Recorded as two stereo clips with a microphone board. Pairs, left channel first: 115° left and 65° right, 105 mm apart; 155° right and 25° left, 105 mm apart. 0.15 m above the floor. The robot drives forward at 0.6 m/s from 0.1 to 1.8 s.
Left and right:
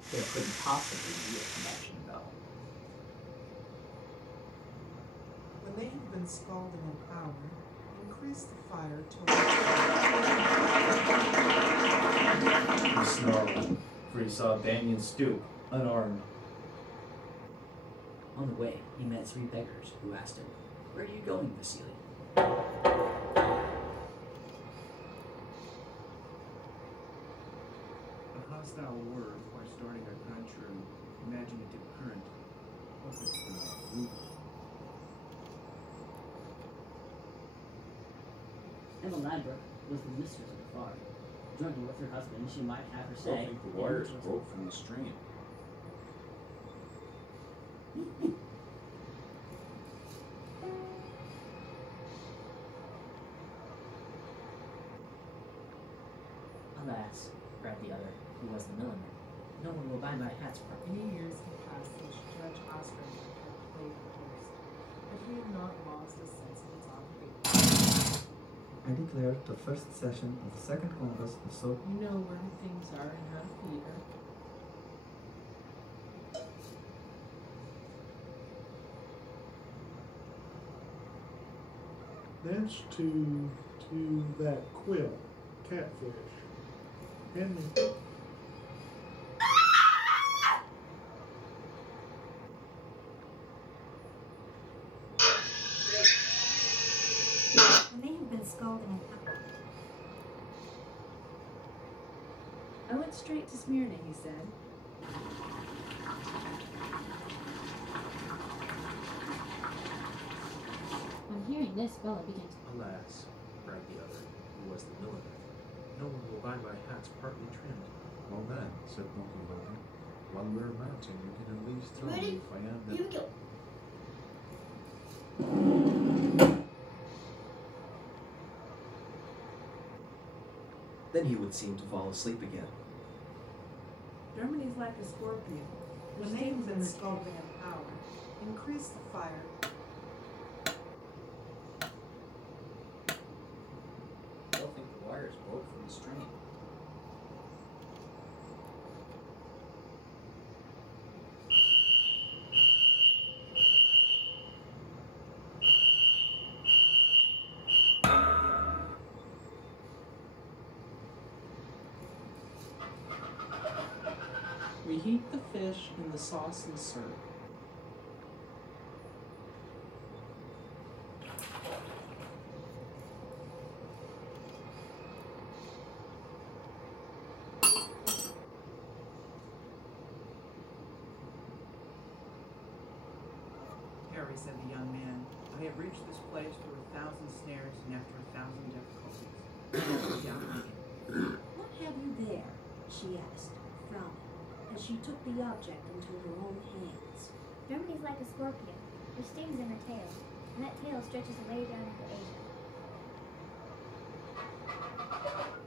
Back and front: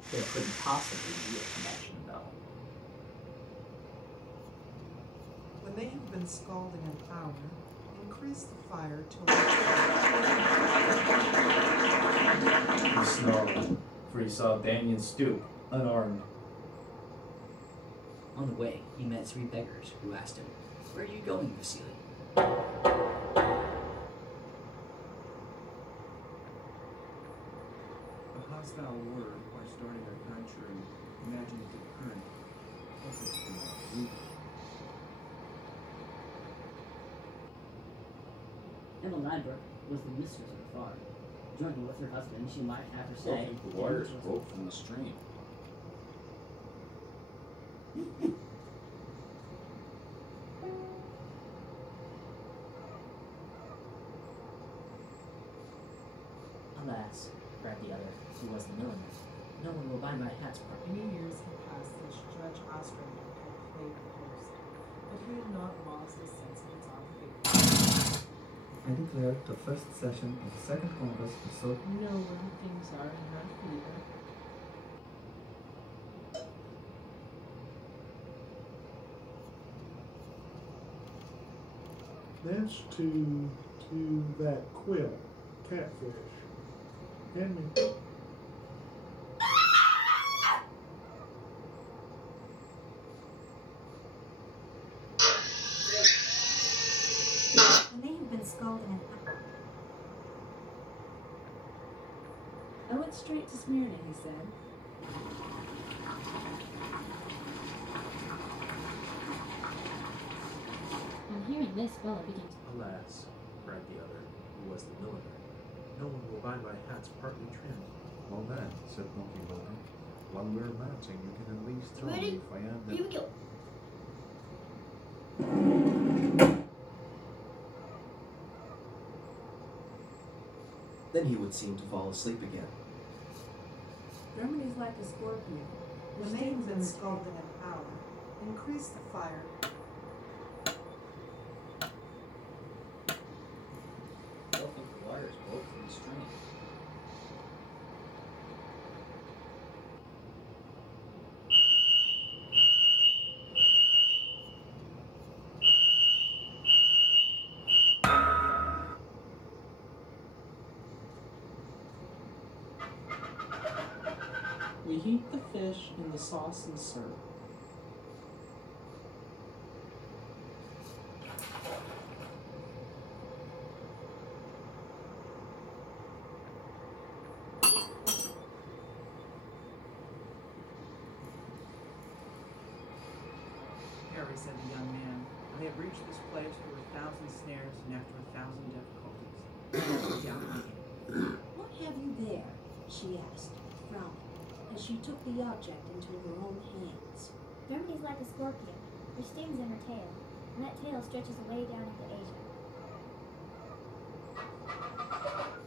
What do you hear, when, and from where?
0.1 s a man speaking: 15° left, 1.2 m; by 2.4 s 170° left, 1.3 m
5.6 s a woman speaking: 105° left, 1.3 m
9.3 s a clap: 155° right, 2.5 m
12.9 s a man speaking: 170° left, 2.0 m
18.4 s a man speaking: 65° right, 1.4 m
22.4 s knocking: 170° right, 2 m
28.3 s a man speaking: 135° right, 1.4 m
33.1 s a chime: 145° right, 3.5 m
39.0 s a man speaking: 155° right, 2 m
43.2 s a man speaking: 175° left, 1.6 m
48.0 s a whoosh: 70° right, 0.6 m
50.6 s a piano: 5° right, 0.6 m
56.8 s a man speaking: 170° right, 3.5 m
60.8 s a woman speaking: 70° left, 1.0 m
67.4 s a drill: 155° right, 3 m
68.8 s a man speaking: 45° left, 1.1 m
71.8 s a woman speaking: straight behind, 2.5 m
76.3 s a cowbell: 30° right, 0.8 m
82.4 s a man speaking: 145° right, 1.9 m
87.8 s a cowbell: 165° left, 0.6 m
89.4 s a scream: 155° right, 1.8 m
95.2 s a drill: 55° left, 0.7 m
97.9 s a woman speaking: 130° right, 1.2 m
99.3 s a piano: 70° left, 1.0 m
102.9 s a woman speaking: 160° right, 2 m
105.0 s boiling: 155° right, 2 m
111.3 s a woman speaking: 175° right, 3.5 m
112.7 s a man speaking: straight behind, 1.6 m
118.3 s a man speaking: 50° left, 1.6 m
122.0 s a child speaking: 40° right, 1.1 m
125.4 s a sliding door: 90° right, 0.7 m
131.1 s a man speaking: 145° right, 2 m
134.3 s a woman speaking: 140° right, 1.6 m
136.2 s a woman speaking: 175° left, 1.9 m
139.6 s a clunk: 155° right, 0.6 m
144.6 s a man speaking: 160° right, 3 m
151.5 s a fire alarm: 160° left, 2.5 m
158.0 s a thud: 75° right, 0.6 m
162.8 s a squeak: 80° right, 0.9 m
164.8 s a woman speaking: 160° right, 3 m
171.2 s a splash: 130° right, 1.4 m
177.6 s breaking glass: 160° right, 1.5 m
184.1 s a woman speaking: 120° right, 1.5 m
189.7 s a zipper: 175° left, 1.1 m
191.6 s a woman speaking: 175° left, 1.9 m
197.7 s a woman speaking: 145° right, 2.5 m
204.3 s a squeak: 155° left, 1.0 m